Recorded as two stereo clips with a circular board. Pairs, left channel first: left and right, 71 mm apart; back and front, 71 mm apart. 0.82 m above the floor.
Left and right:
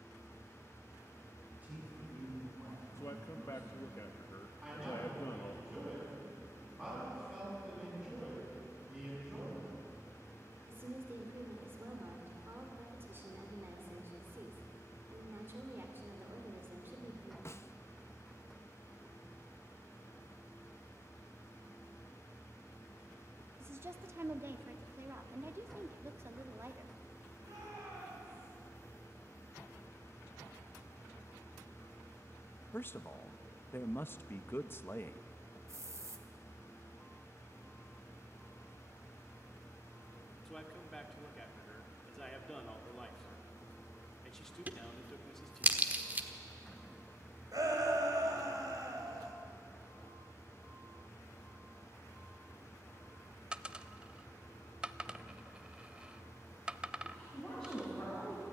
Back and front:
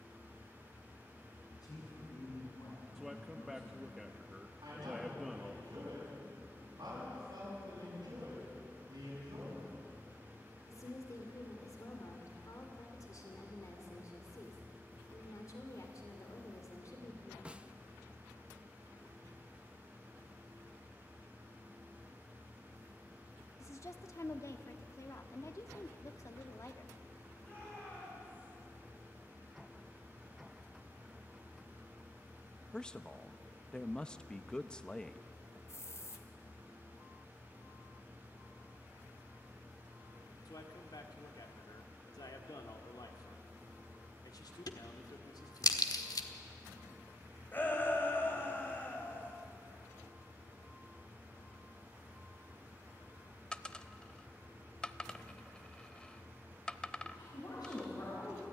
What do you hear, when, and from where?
1.5 s a man speaking: 160° right, 9 m
3.0 s a man speaking: 90° left, 1.0 m
4.6 s a man speaking: 20° right, 8 m
10.7 s a woman speaking: 145° right, 2.5 m
17.4 s a snare drum: 65° left, 0.5 m
23.6 s a woman speaking: 140° right, 1.4 m
27.4 s a shout: 110° right, 8 m
32.7 s a man speaking: 110° left, 0.7 m
35.7 s a hiss: 135° right, 1.3 m
40.5 s a man speaking: 175° left, 2 m
44.7 s a crack: 155° right, 1.4 m
47.5 s a shout: 120° right, 4.5 m
53.5 s a dropped coin: 130° right, 0.6 m
57.0 s a woman speaking: 170° left, 5.5 m